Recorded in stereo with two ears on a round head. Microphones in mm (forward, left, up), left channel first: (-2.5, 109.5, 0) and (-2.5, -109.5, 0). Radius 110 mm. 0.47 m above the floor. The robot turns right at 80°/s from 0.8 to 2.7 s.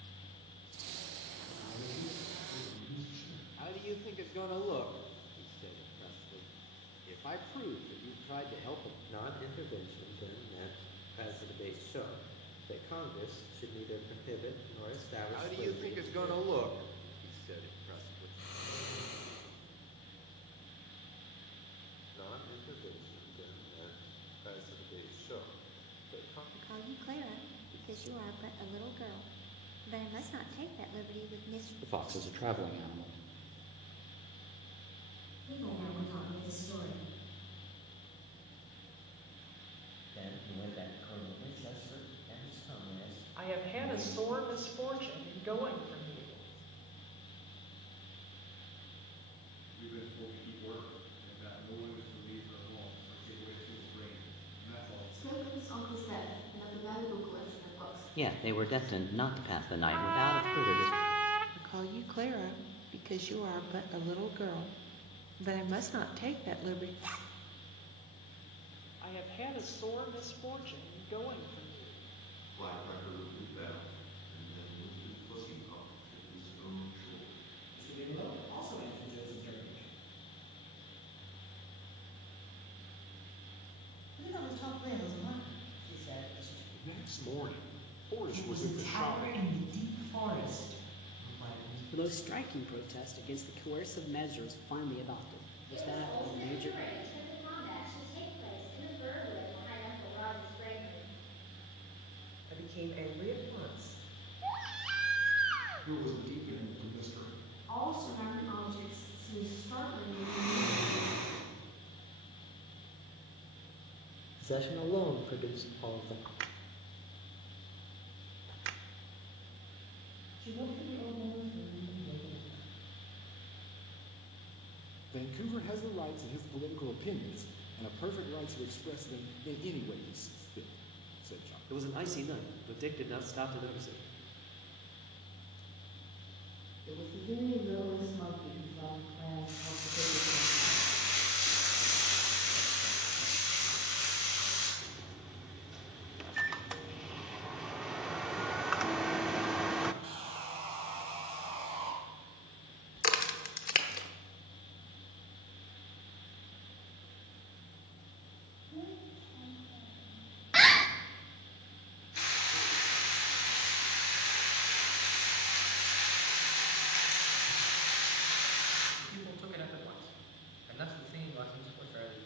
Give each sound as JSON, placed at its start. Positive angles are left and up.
{"t": 1.5, "sound": "a man speaking", "azimuth_deg": 15, "distance_m": 6.0}
{"t": 3.6, "sound": "a man speaking", "side_deg": 30, "distance_m": 0.9}
{"t": 9.1, "sound": "a man speaking", "side_deg": 30, "distance_m": 1.0}
{"t": 15.3, "sound": "a man speaking", "side_deg": -45, "distance_m": 1.0}
{"t": 18.4, "sound": "snoring", "side_deg": 50, "distance_m": 2.0}
{"t": 22.1, "sound": "a man speaking", "side_deg": 20, "distance_m": 1.6}
{"t": 26.5, "sound": "a woman speaking", "side_deg": -40, "distance_m": 0.9}
{"t": 31.8, "sound": "a man speaking", "side_deg": -25, "distance_m": 0.9}
{"t": 35.5, "sound": "a woman speaking", "side_deg": 10, "distance_m": 5.5}
{"t": 40.1, "sound": "a man speaking", "side_deg": 10, "distance_m": 2.0}
{"t": 43.4, "sound": "a woman speaking", "side_deg": -5, "distance_m": 2.5}
{"t": 49.7, "sound": "a man speaking", "side_deg": 75, "distance_m": 8.0}
{"t": 55.1, "sound": "a woman speaking", "side_deg": 10, "distance_m": 5.0}
{"t": 58.2, "sound": "a man speaking", "side_deg": 25, "distance_m": 0.7}
{"t": 59.9, "sound": "a trumpet", "side_deg": -5, "distance_m": 0.7}
{"t": 61.5, "sound": "a woman speaking", "side_deg": -35, "distance_m": 0.8}
{"t": 67.0, "sound": "a zipper", "side_deg": -5, "distance_m": 1.0}
{"t": 69.0, "sound": "a woman speaking", "side_deg": 25, "distance_m": 1.1}
{"t": 72.6, "sound": "a man speaking", "side_deg": 20, "distance_m": 5.5}
{"t": 77.7, "sound": "a man speaking", "side_deg": 40, "distance_m": 5.5}
{"t": 84.2, "sound": "a man speaking", "side_deg": 20, "distance_m": 3.0}
{"t": 86.7, "sound": "a man speaking", "side_deg": 20, "distance_m": 1.3}
{"t": 88.3, "sound": "a man speaking", "side_deg": -65, "distance_m": 3.0}
{"t": 91.9, "sound": "a man speaking", "side_deg": 35, "distance_m": 0.9}
{"t": 95.7, "sound": "a woman speaking", "side_deg": 25, "distance_m": 8.0}
{"t": 102.5, "sound": "a woman speaking", "side_deg": -40, "distance_m": 1.5}
{"t": 104.4, "sound": "a baby crying", "side_deg": -5, "distance_m": 0.8}
{"t": 105.8, "sound": "a man speaking", "side_deg": -25, "distance_m": 4.0}
{"t": 107.7, "sound": "a woman speaking", "side_deg": 20, "distance_m": 4.5}
{"t": 110.1, "sound": "snoring", "side_deg": 75, "distance_m": 6.0}
{"t": 114.4, "sound": "a man speaking", "side_deg": 25, "distance_m": 1.1}
{"t": 116.2, "sound": "a crack", "side_deg": -50, "distance_m": 0.6}
{"t": 120.4, "sound": "a woman speaking", "side_deg": -20, "distance_m": 2.5}
{"t": 125.1, "sound": "a man speaking", "side_deg": 20, "distance_m": 0.9}
{"t": 131.7, "sound": "a man speaking", "side_deg": -30, "distance_m": 1.2}
{"t": 136.9, "sound": "a woman speaking", "side_deg": 5, "distance_m": 5.5}
{"t": 139.5, "sound": "frying", "side_deg": 65, "distance_m": 3.0}
{"t": 144.8, "sound": "a microwave", "side_deg": -5, "distance_m": 0.6}
{"t": 150.0, "sound": "sawing", "side_deg": -25, "distance_m": 2.5}
{"t": 153.0, "sound": "a crack", "side_deg": 35, "distance_m": 0.9}
{"t": 158.7, "sound": "a child speaking", "side_deg": -15, "distance_m": 2.5}
{"t": 160.5, "sound": "a bird", "side_deg": 0, "distance_m": 0.7}
{"t": 162.2, "sound": "frying", "side_deg": 75, "distance_m": 5.0}
{"t": 169.0, "sound": "a man speaking", "side_deg": -50, "distance_m": 2.5}